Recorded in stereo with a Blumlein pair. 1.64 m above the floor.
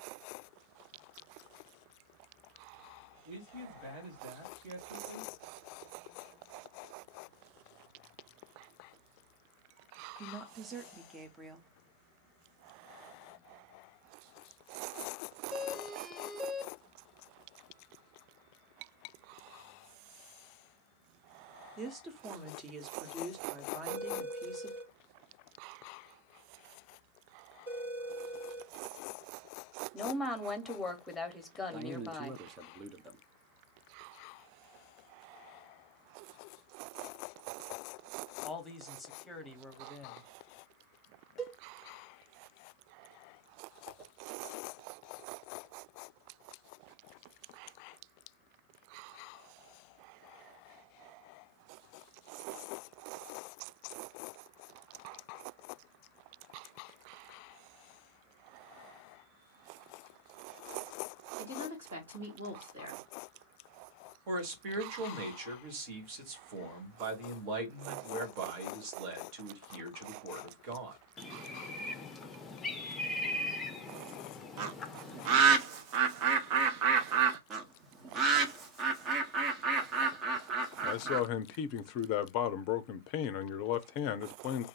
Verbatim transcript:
Is he as bad as that? She has something? Do not desert me, Gabriel. This deformity is produced by binding a piece of No man went to work without his gun Lang nearby. And two others had looted them. All these in security were within. To meet wolves there. For a spiritual nature receives its form by the enlightenment whereby it is led to adhere to the Word of God. I saw him peeping through that bottom broken pane on your left hand. It's plain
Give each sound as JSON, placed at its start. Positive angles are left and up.
{"t": 3.2, "sound": "a man speaking", "azimuth_deg": -35, "distance_m": 1.4}
{"t": 10.2, "sound": "a woman speaking", "azimuth_deg": -20, "distance_m": 0.9}
{"t": 15.5, "sound": "a doorbell", "azimuth_deg": 10, "distance_m": 1.0}
{"t": 21.8, "sound": "a woman speaking", "azimuth_deg": -25, "distance_m": 1.1}
{"t": 23.9, "sound": "a phone ringing", "azimuth_deg": -55, "distance_m": 1.7}
{"t": 29.9, "sound": "a woman speaking", "azimuth_deg": 10, "distance_m": 1.1}
{"t": 31.7, "sound": "a man speaking", "azimuth_deg": -25, "distance_m": 0.6}
{"t": 38.4, "sound": "a man speaking", "azimuth_deg": 10, "distance_m": 1.2}
{"t": 41.4, "sound": "a cowbell", "azimuth_deg": 15, "distance_m": 1.2}
{"t": 43.9, "sound": "a whoosh", "azimuth_deg": -35, "distance_m": 0.7}
{"t": 61.4, "sound": "a woman speaking", "azimuth_deg": -65, "distance_m": 1.9}
{"t": 64.3, "sound": "a man speaking", "azimuth_deg": -45, "distance_m": 1.5}
{"t": 71.2, "sound": "a bird", "azimuth_deg": 15, "distance_m": 0.6}
{"t": 74.6, "sound": "a bird", "azimuth_deg": -45, "distance_m": 0.7}
{"t": 77.5, "sound": "a bird", "azimuth_deg": -25, "distance_m": 1.0}
{"t": 80.8, "sound": "a man speaking", "azimuth_deg": 45, "distance_m": 0.5}